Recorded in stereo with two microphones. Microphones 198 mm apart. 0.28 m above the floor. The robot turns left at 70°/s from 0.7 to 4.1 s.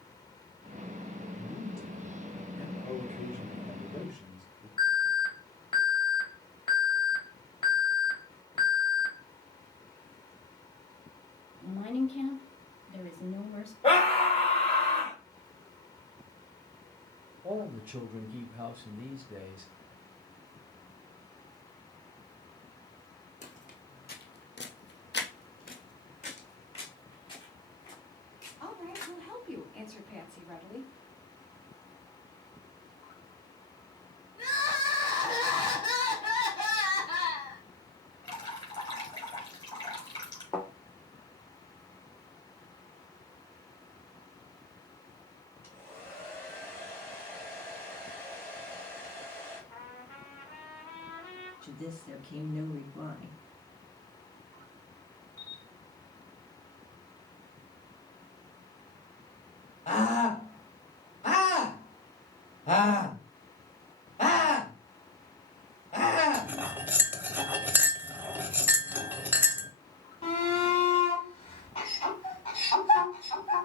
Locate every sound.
1.4 s a man speaking: 170° right, 4 m; by 4.7 s straight ahead, 4 m
4.8 s an alarm: 25° left (ahead or behind), 1.4 m
11.6 s a woman speaking: 35° left (ahead or behind), 1.2 m
13.8 s a scream: 30° left (ahead or behind), 1.7 m
17.4 s a man speaking: 10° right (ahead or behind), 1.0 m
23.4 s footsteps: 40° left (ahead or behind), 1.1 m; by 29.1 s 15° left (ahead or behind), 2.5 m
28.6 s a woman speaking: 5° left (ahead or behind), 2 m
34.4 s crying: 25° left (ahead or behind), 3.5 m
38.2 s dripping: 20° left (ahead or behind), 4 m
40.5 s a thud: 20° left (ahead or behind), 2 m
45.6 s a hair dryer: 10° left (ahead or behind), 2.5 m
49.7 s a trumpet: 5° left (ahead or behind), 3.5 m
51.6 s a woman speaking: 5° left (ahead or behind), 3.5 m
55.4 s a camera shutter: 35° left (ahead or behind), 1.7 m
59.9 s a scream: 40° left (ahead or behind), 1.4 m
66.3 s cutlery clinking: 10° right (ahead or behind), 0.6 m
70.2 s a shout: 35° left (ahead or behind), 2 m